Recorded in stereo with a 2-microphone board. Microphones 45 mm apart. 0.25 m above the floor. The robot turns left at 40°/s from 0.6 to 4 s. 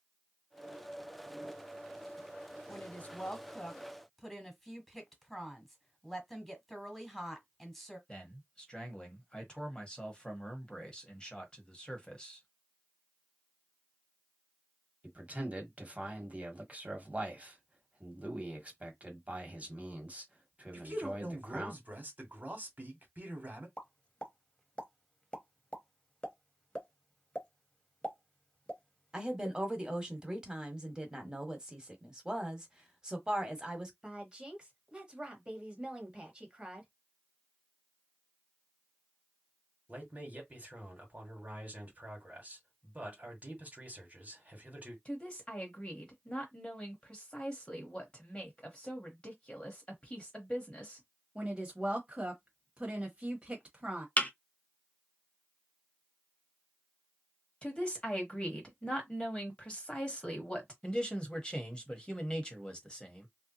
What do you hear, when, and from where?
2.7 s a woman speaking: 60° left, 1.6 m; by 8.0 s 5° left, 1.6 m
8.1 s a man speaking: 20° left (ahead or behind), 1.1 m
15.0 s a man speaking: 30° right (ahead or behind), 1.2 m
20.7 s a man speaking: 40° right (ahead or behind), 1.7 m
23.8 s a pop: 25° left (ahead or behind), 0.8 m
29.1 s a woman speaking: 15° right (ahead or behind), 1.3 m
34.0 s a woman speaking: 20° right (ahead or behind), 1.3 m
39.9 s a man speaking: 35° right (ahead or behind), 1.7 m
45.0 s a woman speaking: 25° left (ahead or behind), 0.9 m
51.4 s a woman speaking: 20° right (ahead or behind), 1.0 m
54.2 s a thud: 35° left (ahead or behind), 0.5 m
57.6 s a woman speaking: 25° left (ahead or behind), 1.3 m
60.8 s a man speaking: 20° left (ahead or behind), 0.9 m